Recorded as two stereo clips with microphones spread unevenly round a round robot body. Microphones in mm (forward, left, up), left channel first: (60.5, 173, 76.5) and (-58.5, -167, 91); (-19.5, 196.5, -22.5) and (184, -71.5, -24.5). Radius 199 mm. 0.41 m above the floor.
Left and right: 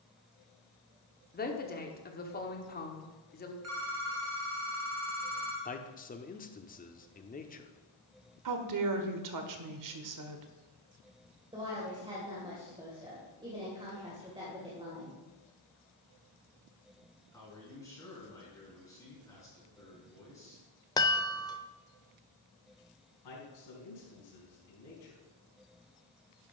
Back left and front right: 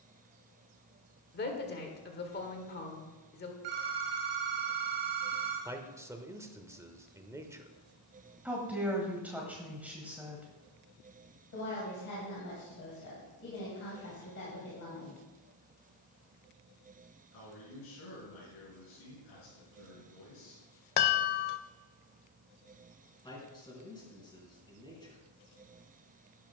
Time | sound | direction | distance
1.3 | a woman speaking | 100° left | 1.5 m
3.6 | a phone ringing | 60° right | 1.8 m
5.7 | a man speaking | 25° left | 1.0 m
8.4 | a woman speaking | 140° right | 1.4 m
11.5 | a woman speaking | 175° left | 2.5 m
17.3 | a man speaking | 150° left | 4.5 m
21.0 | a chime | 150° left | 0.7 m
23.2 | a man speaking | 50° left | 4.5 m